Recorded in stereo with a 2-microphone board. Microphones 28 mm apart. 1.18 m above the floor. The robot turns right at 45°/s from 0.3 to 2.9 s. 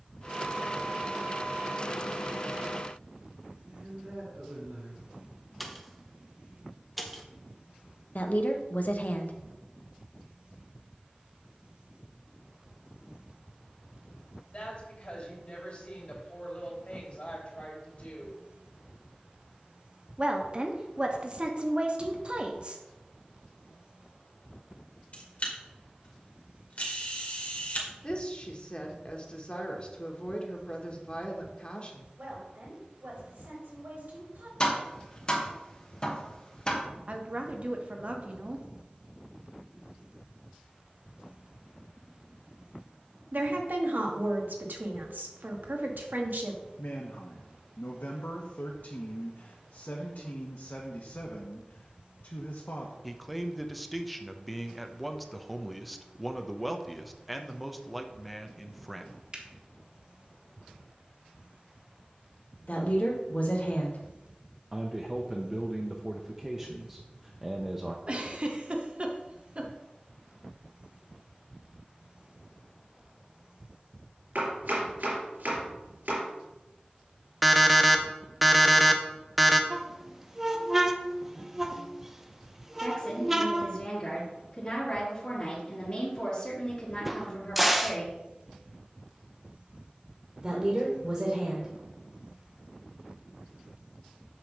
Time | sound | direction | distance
3.7 | a man speaking | 50° right (ahead or behind) | 2.0 m
5.6 | a pop | centre (ahead or behind) | 0.8 m
8.2 | a woman speaking | 60° left (ahead or behind) | 0.9 m
14.5 | a woman speaking | 40° left (ahead or behind) | 3 m
20.2 | a woman speaking | 40° right (ahead or behind) | 1.2 m
25.1 | a camera shutter | 50° left (ahead or behind) | 1.8 m
28.0 | a woman speaking | 35° left (ahead or behind) | 1.0 m
32.2 | a woman speaking | 85° right | 4 m
34.6 | tapping | 25° left (ahead or behind) | 1.4 m
37.1 | a woman speaking | 50° right (ahead or behind) | 0.9 m
43.3 | a woman speaking | 85° right | 1.5 m
46.8 | a man speaking | 70° left (ahead or behind) | 1.0 m
53.0 | a man speaking | centre (ahead or behind) | 0.7 m
59.3 | a finger snap | 35° right (ahead or behind) | 1.4 m
62.7 | a woman speaking | 50° left (ahead or behind) | 1.9 m
64.7 | a man speaking | 15° right (ahead or behind) | 0.7 m
68.1 | a giggle | 40° right (ahead or behind) | 1.0 m
74.3 | chopping | 70° right (ahead or behind) | 4 m
77.4 | an alarm clock | centre (ahead or behind) | 0.7 m
79.7 | a squeak | 5° right (ahead or behind) | 0.5 m
82.8 | a woman speaking | 35° left (ahead or behind) | 2.5 m
87.0 | a crack | 5° right (ahead or behind) | 0.5 m
90.4 | a woman speaking | 40° right (ahead or behind) | 1.7 m